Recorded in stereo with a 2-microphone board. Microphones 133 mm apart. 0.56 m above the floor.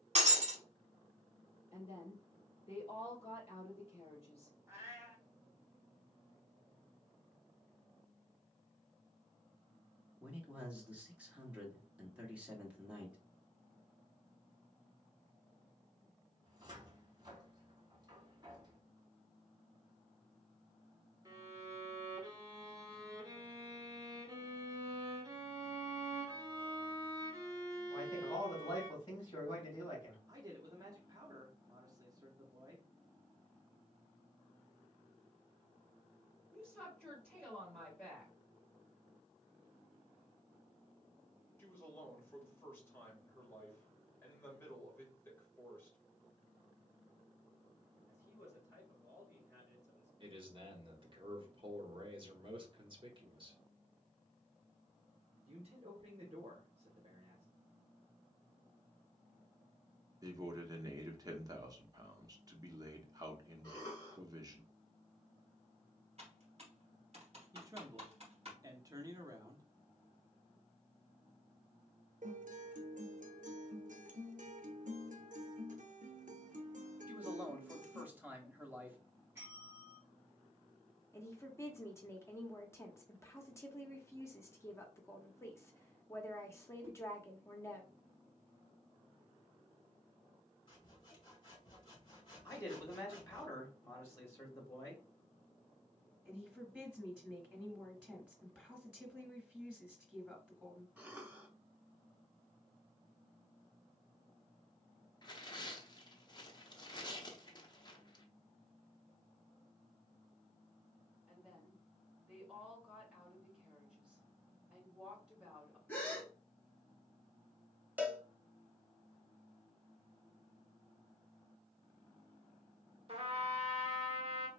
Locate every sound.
0.1 s breaking glass: 55° right (ahead or behind), 1.0 m
1.7 s a woman speaking: 45° left (ahead or behind), 2.5 m
4.7 s a cat meowing: 20° right (ahead or behind), 1.1 m
10.2 s a man speaking: 10° right (ahead or behind), 1.1 m
16.4 s a cupboard door: 30° right (ahead or behind), 1.7 m
21.2 s a violin: 25° right (ahead or behind), 0.9 m
27.9 s a man speaking: 40° left (ahead or behind), 2.5 m
30.3 s a man speaking: 25° right (ahead or behind), 0.8 m
36.5 s a woman speaking: centre (ahead or behind), 3 m
41.6 s a man speaking: 20° left (ahead or behind), 1.7 m
48.1 s a man speaking: 20° left (ahead or behind), 3 m
50.2 s a man speaking: 40° right (ahead or behind), 1.1 m
55.5 s a man speaking: 45° right (ahead or behind), 1.3 m
60.2 s a man speaking: 30° right (ahead or behind), 0.8 m
63.6 s a cough: 25° left (ahead or behind), 2.5 m
66.2 s typing on a keyboard: 50° right (ahead or behind), 1.3 m
67.5 s a man speaking: 25° right (ahead or behind), 0.8 m
72.2 s a guitar: 75° right (ahead or behind), 0.7 m
77.1 s a man speaking: 15° right (ahead or behind), 0.8 m
79.3 s a bell: 20° right (ahead or behind), 1.6 m
81.1 s a woman speaking: 20° left (ahead or behind), 0.9 m
86.8 s a whoosh: 25° right (ahead or behind), 1.9 m
90.7 s sawing: 40° left (ahead or behind), 3 m
92.5 s a man speaking: 20° left (ahead or behind), 1.0 m
96.2 s a woman speaking: centre (ahead or behind), 1.2 m
101.0 s a cough: 10° right (ahead or behind), 0.9 m
105.2 s tearing paper: 35° left (ahead or behind), 0.7 m
111.3 s a woman speaking: 5° right (ahead or behind), 2.5 m
115.9 s a gasp: 15° left (ahead or behind), 1.3 m
118.0 s a cowbell: 15° right (ahead or behind), 0.6 m
123.1 s a trumpet: 45° right (ahead or behind), 1.2 m